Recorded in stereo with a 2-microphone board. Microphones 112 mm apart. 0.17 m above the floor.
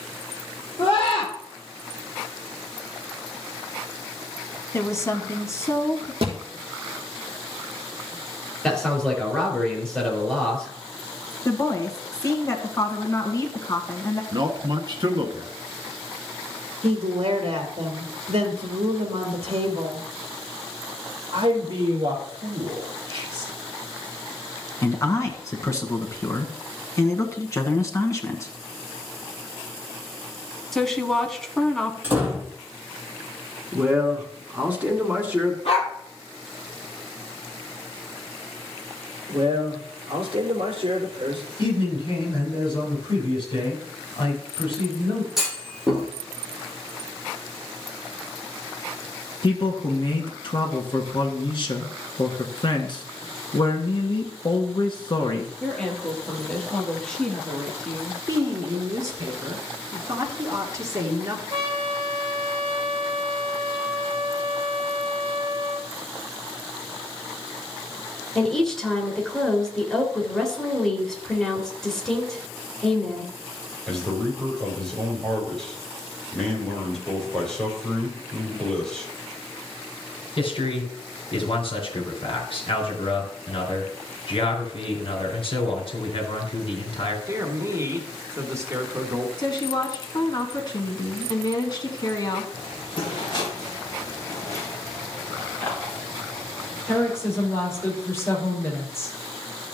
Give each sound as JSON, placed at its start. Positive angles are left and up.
{"t": 0.8, "sound": "a scream", "side_deg": 50, "distance_m": 4.5}
{"t": 4.7, "sound": "a woman speaking", "side_deg": 25, "distance_m": 1.1}
{"t": 6.2, "sound": "a thud", "side_deg": -60, "distance_m": 3.0}
{"t": 8.6, "sound": "a man speaking", "side_deg": 5, "distance_m": 4.0}
{"t": 11.4, "sound": "a woman speaking", "side_deg": 30, "distance_m": 1.5}
{"t": 14.3, "sound": "a man speaking", "side_deg": -45, "distance_m": 1.3}
{"t": 16.8, "sound": "a woman speaking", "side_deg": -60, "distance_m": 3.0}
{"t": 21.3, "sound": "a man speaking", "side_deg": -45, "distance_m": 4.0}
{"t": 24.8, "sound": "a man speaking", "side_deg": 30, "distance_m": 1.4}
{"t": 30.7, "sound": "a woman speaking", "side_deg": 5, "distance_m": 1.1}
{"t": 32.0, "sound": "a door slam", "side_deg": -15, "distance_m": 4.0}
{"t": 33.7, "sound": "a man speaking", "side_deg": -15, "distance_m": 1.4}
{"t": 35.6, "sound": "a dog barking", "side_deg": 60, "distance_m": 2.0}
{"t": 39.3, "sound": "a man speaking", "side_deg": -50, "distance_m": 4.0}
{"t": 41.6, "sound": "a man speaking", "side_deg": 45, "distance_m": 6.5}
{"t": 45.4, "sound": "a clunk", "side_deg": -5, "distance_m": 6.0}
{"t": 49.4, "sound": "a man speaking", "side_deg": 50, "distance_m": 2.0}
{"t": 55.6, "sound": "a woman speaking", "side_deg": 5, "distance_m": 3.5}
{"t": 58.3, "sound": "a woman speaking", "side_deg": -35, "distance_m": 2.5}
{"t": 61.5, "sound": "a trumpet", "side_deg": -55, "distance_m": 2.0}
{"t": 68.3, "sound": "a woman speaking", "side_deg": 5, "distance_m": 3.0}
{"t": 73.9, "sound": "a man speaking", "side_deg": 5, "distance_m": 6.0}
{"t": 80.4, "sound": "a man speaking", "side_deg": 60, "distance_m": 3.0}
{"t": 87.3, "sound": "a man speaking", "side_deg": -25, "distance_m": 1.6}
{"t": 89.4, "sound": "a woman speaking", "side_deg": 40, "distance_m": 1.7}
{"t": 92.5, "sound": "footsteps", "side_deg": 60, "distance_m": 3.5}
{"t": 96.9, "sound": "a woman speaking", "side_deg": 25, "distance_m": 4.5}